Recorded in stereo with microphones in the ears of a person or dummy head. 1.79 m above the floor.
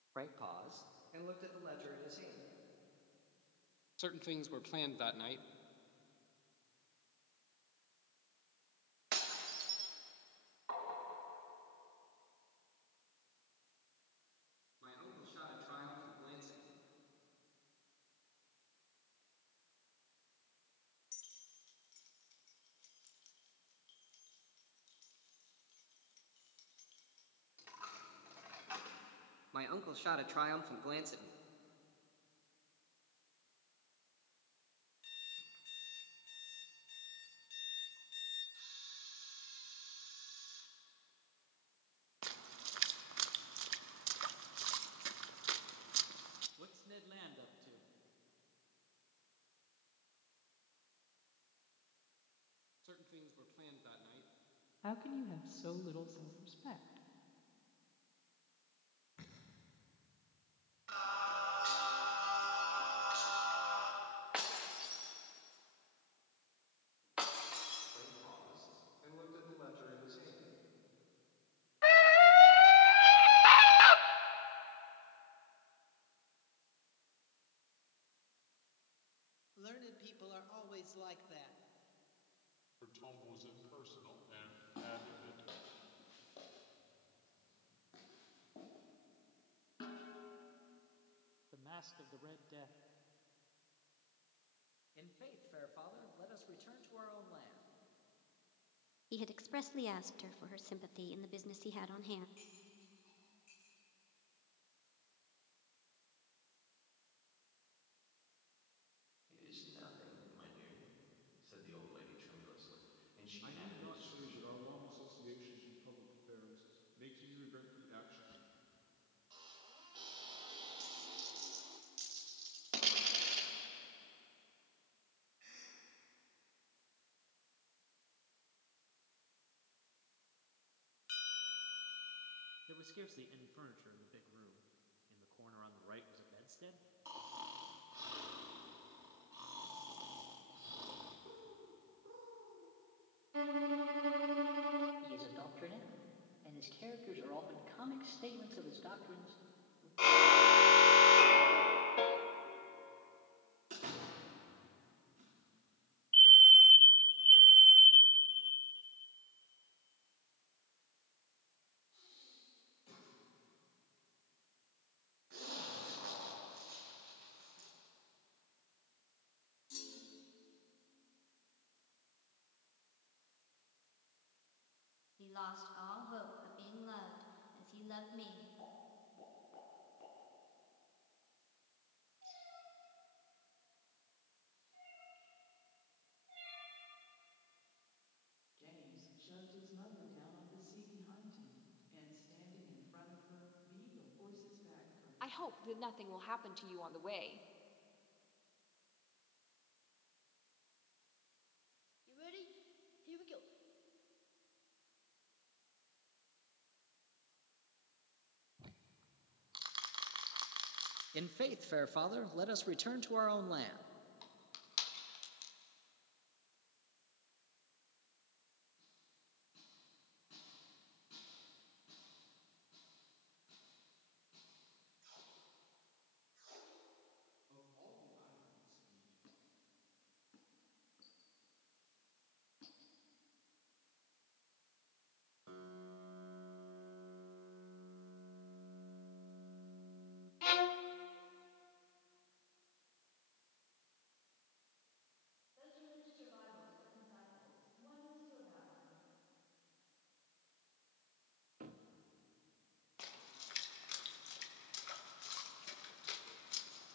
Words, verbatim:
Right. Paused and looked at the ledger in his hand. Certain things were planned that night. My uncle shot a triumphant glance at me. My uncle shot a triumphant glance at me. What's Ned Land up to? Certain things were planned that night. How can you have so little self-respect? Frank paused and looked at the ledger in his hand. Learned people are always like that. Her tone was impersonal and adamant. The Mask of the Red Death. In faith, fair father, let us return to our own land. He had expressly asked her for her sympathy in the business he had on hand. It is nothing, my dear, said the old lady tremulously, and she I need not say that our long association in public affairs makes me regret the action. There was scarcely any furniture in the big room. In the corner on the right was a bedstead. He is a doctrinaire, and his characters are often comic statements of his doctrines. He lost all hope of being loved as he loved me. James shoved his mother down on the seat behind him, and standing in front of her, beat the horse's back drum. I hope that nothing will happen to you on the way. You ready? Here we go. In faith, fair father, let us return to our own land. Of all the islands we... Those religious survivals or disciples, one was to about him.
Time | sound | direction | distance
0.1 | a man speaking | 15° right (ahead or behind) | 0.9 m
4.0 | a man speaking | 50° left (ahead or behind) | 1.0 m
9.1 | breaking glass | 55° right (ahead or behind) | 1.4 m
10.7 | tapping | 85° right | 4.5 m
14.8 | a man speaking | 85° right | 6 m
21.1 | keys jangling | 70° left (ahead or behind) | 2.5 m
27.6 | a dropped coin | 10° right (ahead or behind) | 1.9 m
29.5 | a man speaking | 60° right (ahead or behind) | 0.8 m
35.0 | an alarm clock | 55° left (ahead or behind) | 3 m
38.5 | a camera shutter | 60° right (ahead or behind) | 1.6 m
42.2 | a splash | 75° right (ahead or behind) | 0.7 m
46.6 | a man speaking | 60° right (ahead or behind) | 1.1 m
52.8 | a man speaking | 55° right (ahead or behind) | 1.1 m
54.8 | a woman speaking | 25° left (ahead or behind) | 1.1 m
59.2 | a thud | 45° left (ahead or behind) | 8.5 m
60.9 | singing | 60° right (ahead or behind) | 4 m
64.3 | breaking glass | 5° right (ahead or behind) | 1.5 m
67.9 | a man speaking | 25° left (ahead or behind) | 6.5 m
71.8 | a scream | 70° left (ahead or behind) | 1.1 m
79.6 | a man speaking | 60° left (ahead or behind) | 2.0 m
82.8 | a man speaking | 40° left (ahead or behind) | 5 m
84.5 | footsteps | 40° left (ahead or behind) | 4 m
89.8 | a snare drum | 20° left (ahead or behind) | 3.5 m
91.5 | a man speaking | 25° right (ahead or behind) | 0.7 m
95.0 | a man speaking | 60° left (ahead or behind) | 2 m
99.1 | a woman speaking | 55° left (ahead or behind) | 0.9 m
102.4 | cutlery clinking | 50° left (ahead or behind) | 9.5 m
109.3 | a man speaking | centre (ahead or behind) | 8 m
113.4 | a man speaking | 55° right (ahead or behind) | 1.6 m
118.3 | a squeak | 30° right (ahead or behind) | 1.2 m
120.8 | a dropped coin | 50° right (ahead or behind) | 1.8 m
125.4 | a cough | 45° right (ahead or behind) | 7.5 m
131.1 | a bell | 55° left (ahead or behind) | 3.5 m
132.7 | a man speaking | 80° right | 0.8 m
137.1 | snoring | 15° right (ahead or behind) | 2 m
141.2 | a bird | 45° right (ahead or behind) | 1.7 m
143.3 | a violin | 70° right (ahead or behind) | 1.3 m
145.0 | a man speaking | 5° right (ahead or behind) | 3 m
150.0 | a car horn | 60° left (ahead or behind) | 3 m
152.0 | a piano | 35° left (ahead or behind) | 1.6 m
153.7 | a door slam | 35° right (ahead or behind) | 2.5 m
156.1 | a fire alarm | 25° right (ahead or behind) | 3 m
161.9 | breathing | 35° left (ahead or behind) | 8.5 m
165.3 | a zipper | 55° right (ahead or behind) | 4 m
169.7 | a clunk | 70° left (ahead or behind) | 4.5 m
175.2 | a woman speaking | 70° left (ahead or behind) | 3 m
178.6 | a pop | 35° left (ahead or behind) | 7.5 m
182.2 | a cat meowing | 70° right (ahead or behind) | 9.5 m
188.6 | a woman speaking | 20° left (ahead or behind) | 7 m
195.2 | a woman speaking | centre (ahead or behind) | 1.0 m
202.1 | a child speaking | 45° left (ahead or behind) | 1.1 m
208.6 | ticking | 25° right (ahead or behind) | 0.6 m
211.1 | a man speaking | 60° right (ahead or behind) | 0.6 m
214.2 | crushing | 50° left (ahead or behind) | 2.5 m
218.8 | a rattle | 35° left (ahead or behind) | 9.5 m
225.0 | tape being pulled | 60° right (ahead or behind) | 3.5 m
227.5 | a man speaking | 40° right (ahead or behind) | 4.5 m
229.2 | a squeak | 70° left (ahead or behind) | 4.5 m
235.5 | a piano | 80° right | 1.0 m
240.4 | a violin | 50° left (ahead or behind) | 0.9 m
245.6 | a woman speaking | 10° right (ahead or behind) | 8.5 m
251.6 | a cupboard door | 45° right (ahead or behind) | 1.0 m
253.0 | a splash | 65° left (ahead or behind) | 2.5 m